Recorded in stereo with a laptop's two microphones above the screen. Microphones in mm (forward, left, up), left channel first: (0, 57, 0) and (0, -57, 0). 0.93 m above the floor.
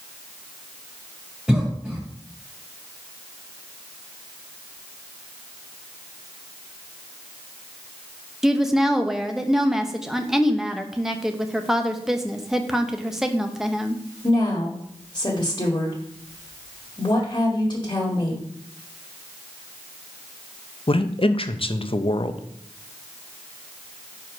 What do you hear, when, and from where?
1.5 s a cough: 10° right (ahead or behind), 2 m
8.4 s a woman speaking: 5° right (ahead or behind), 0.5 m
14.2 s a woman speaking: 40° left (ahead or behind), 1.5 m
20.9 s a man speaking: 55° left (ahead or behind), 0.6 m